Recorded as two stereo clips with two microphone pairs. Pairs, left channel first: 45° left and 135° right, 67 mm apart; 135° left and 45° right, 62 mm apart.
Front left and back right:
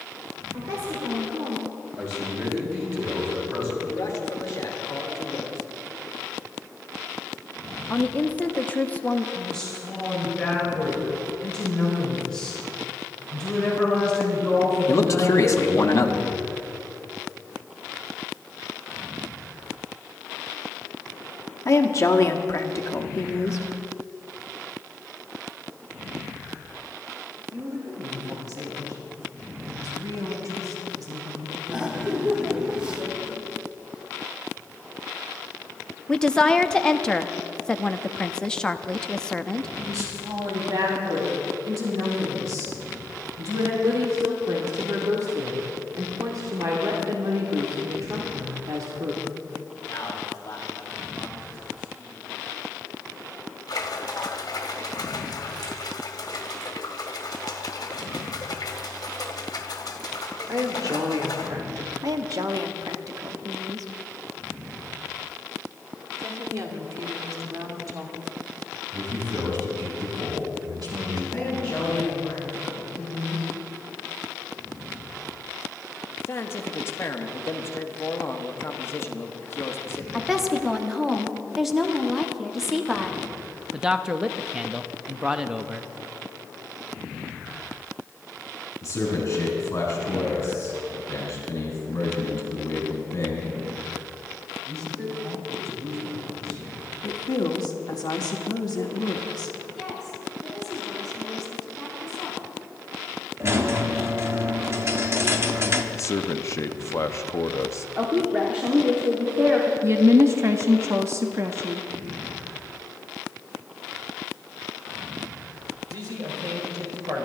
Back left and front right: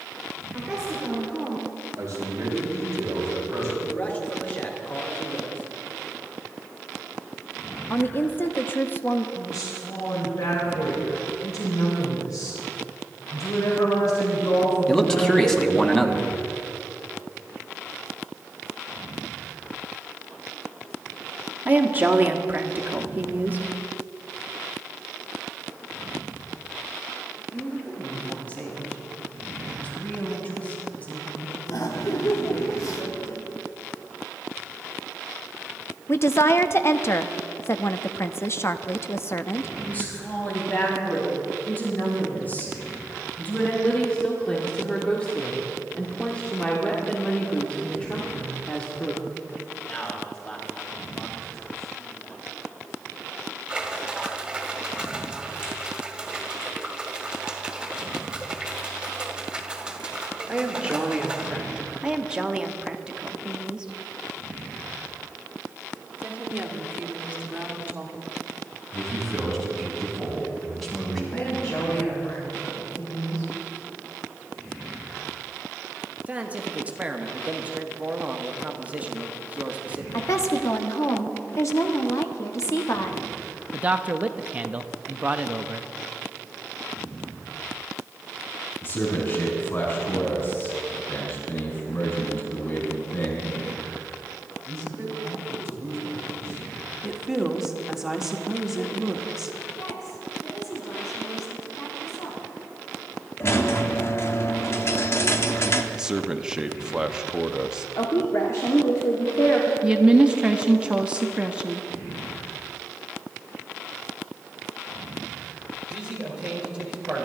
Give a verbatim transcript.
I submitted details at present. Rush to the shack. Call to yours. On the instant the troops swung... Swung backward into nothingness. Into an everlasting gulf. They looked curiously at one another. I am jolly unpractical, he mused. We desire to enter, said one of the princes sharply to his servant. He's falling backward into nothingness, into an living still clings to her ghostly, and points to my wet and muddy boots in the trunk as proof. I am jolly unpractical. I am jolly unpractical, he mused. If he fails to keep the ball, it's my duty. I am jolly unpractical. Scientific experiment to demonstrate for long what composition of your specific. I best be going home. There's no more light here to see by. The doctor lit the candle and brought it over. The serpent-shaped flashed toward us, dashed beneath, merging into the waving thing. It feels as I suppose it looks. Yes, this is what I suppose the serpent-shaped flashed toward us. A wheat ration, which will be fair. The administration chose suppression.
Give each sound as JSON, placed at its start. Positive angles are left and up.
{"t": 0.5, "sound": "a woman speaking", "azimuth_deg": -115, "distance_m": 3.0}
{"t": 2.0, "sound": "a man speaking", "azimuth_deg": -80, "distance_m": 5.5}
{"t": 3.9, "sound": "a man speaking", "azimuth_deg": 85, "distance_m": 3.0}
{"t": 7.9, "sound": "a woman speaking", "azimuth_deg": 105, "distance_m": 0.9}
{"t": 9.3, "sound": "a woman speaking", "azimuth_deg": 125, "distance_m": 3.5}
{"t": 14.9, "sound": "a man speaking", "azimuth_deg": 60, "distance_m": 1.2}
{"t": 21.6, "sound": "a woman speaking", "azimuth_deg": 10, "distance_m": 1.3}
{"t": 27.5, "sound": "a woman speaking", "azimuth_deg": -160, "distance_m": 4.5}
{"t": 31.7, "sound": "laughter", "azimuth_deg": 150, "distance_m": 1.7}
{"t": 36.1, "sound": "a woman speaking", "azimuth_deg": 120, "distance_m": 0.6}
{"t": 39.8, "sound": "a woman speaking", "azimuth_deg": -165, "distance_m": 5.5}
{"t": 43.8, "sound": "a woman speaking", "azimuth_deg": -155, "distance_m": 1.7}
{"t": 49.9, "sound": "a man speaking", "azimuth_deg": 80, "distance_m": 2.5}
{"t": 53.7, "sound": "a splash", "azimuth_deg": 35, "distance_m": 1.6}
{"t": 60.5, "sound": "a woman speaking", "azimuth_deg": -115, "distance_m": 1.8}
{"t": 62.0, "sound": "a woman speaking", "azimuth_deg": -120, "distance_m": 1.1}
{"t": 66.2, "sound": "a woman speaking", "azimuth_deg": -105, "distance_m": 2.0}
{"t": 68.9, "sound": "a man speaking", "azimuth_deg": -135, "distance_m": 5.5}
{"t": 71.3, "sound": "a woman speaking", "azimuth_deg": 115, "distance_m": 6.5}
{"t": 76.3, "sound": "a man speaking", "azimuth_deg": 15, "distance_m": 1.2}
{"t": 80.1, "sound": "a woman speaking", "azimuth_deg": 140, "distance_m": 1.4}
{"t": 83.7, "sound": "a man speaking", "azimuth_deg": -75, "distance_m": 0.6}
{"t": 88.8, "sound": "a man speaking", "azimuth_deg": 85, "distance_m": 5.5}
{"t": 94.7, "sound": "a man speaking", "azimuth_deg": -95, "distance_m": 4.0}
{"t": 97.0, "sound": "a woman speaking", "azimuth_deg": 40, "distance_m": 1.2}
{"t": 99.7, "sound": "a woman speaking", "azimuth_deg": 135, "distance_m": 6.0}
{"t": 103.4, "sound": "a squeak", "azimuth_deg": 180, "distance_m": 0.9}
{"t": 105.9, "sound": "a man speaking", "azimuth_deg": 35, "distance_m": 0.7}
{"t": 108.0, "sound": "a woman speaking", "azimuth_deg": 160, "distance_m": 1.5}
{"t": 109.8, "sound": "a woman speaking", "azimuth_deg": -115, "distance_m": 0.9}
{"t": 115.9, "sound": "a man speaking", "azimuth_deg": -115, "distance_m": 3.5}